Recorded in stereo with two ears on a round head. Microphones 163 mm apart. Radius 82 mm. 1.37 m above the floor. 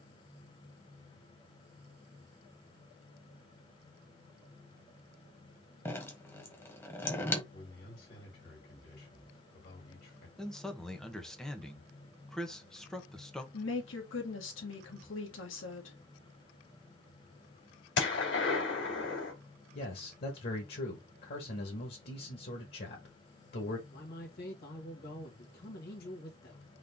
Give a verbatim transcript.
Then suddenly understanding, Chris struck the stone. Make your goodness to me complete, I said. Yes, that's very true. Carson is a most decent sort of chap. The word... By my faith, I will go and become an angel with them.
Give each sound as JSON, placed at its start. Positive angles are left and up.
{"t": 5.8, "sound": "dripping", "side_deg": 15, "distance_m": 0.9}
{"t": 7.5, "sound": "a man speaking", "side_deg": 60, "distance_m": 2.5}
{"t": 10.4, "sound": "a man speaking", "side_deg": 5, "distance_m": 1.0}
{"t": 13.5, "sound": "a woman speaking", "side_deg": 80, "distance_m": 1.8}
{"t": 18.0, "sound": "a gunshot", "side_deg": 70, "distance_m": 2.0}
{"t": 19.8, "sound": "a man speaking", "side_deg": 55, "distance_m": 1.3}
{"t": 23.9, "sound": "a man speaking", "side_deg": 60, "distance_m": 1.8}